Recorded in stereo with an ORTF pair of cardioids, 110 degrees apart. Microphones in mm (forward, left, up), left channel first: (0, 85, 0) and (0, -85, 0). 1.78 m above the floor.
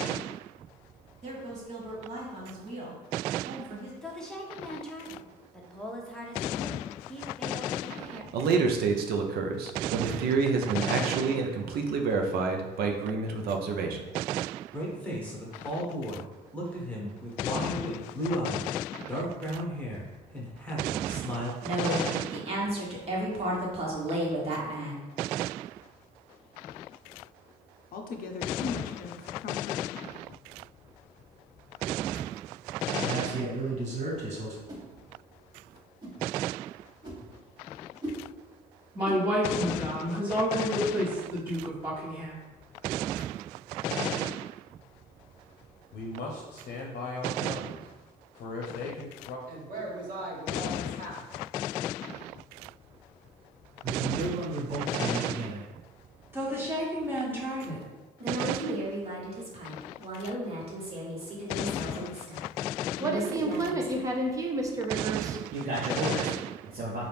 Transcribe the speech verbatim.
There goes Gilbert Blythe on his wheel. And for his... So the Shaggy Man tried, but pull as hard as he could. He failed to get. A later state still occurs, when the theory has been actually and completely verified by agreement with observation. The great face of a tall boy looked at him with wide blue eyes, dark brown hair, and happy smile. No, the answer to every part of the puzzle lay with that man. Altogether too much for comfort. Perhaps he had really deserved his host. My wife, madame, has already replaced the Duke of Buckingham. We must stand by our brothers, for if they constructed... And where was I when all this happened? We can live under both hands together. So the Shaggy Man tried it. The Mountaineer relighted his pipe, while young Nat and Sammy seated themselves on the step. What is the employment you've had in view, Mister Rivers? You got your orders. It's over.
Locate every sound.
1.2 s a woman speaking: 45° right, 2.0 m
4.0 s a woman speaking: 5° left, 0.9 m
8.3 s a man speaking: 65° right, 0.6 m
14.7 s a man speaking: 10° left, 1.3 m
21.6 s a woman speaking: 35° right, 1.4 m
27.9 s a woman speaking: 60° left, 0.6 m
33.0 s a man speaking: 45° right, 2.0 m
34.7 s a whoosh: 25° right, 1.2 m
39.0 s a woman speaking: 30° right, 1.3 m
45.9 s a man speaking: 65° left, 0.7 m
49.5 s a woman speaking: 50° right, 1.6 m
53.8 s a man speaking: 40° right, 1.9 m
56.3 s a woman speaking: 15° right, 1.3 m
58.2 s a woman speaking: 35° right, 1.6 m
63.0 s a woman speaking: 20° right, 0.7 m
65.5 s a man speaking: 60° right, 0.9 m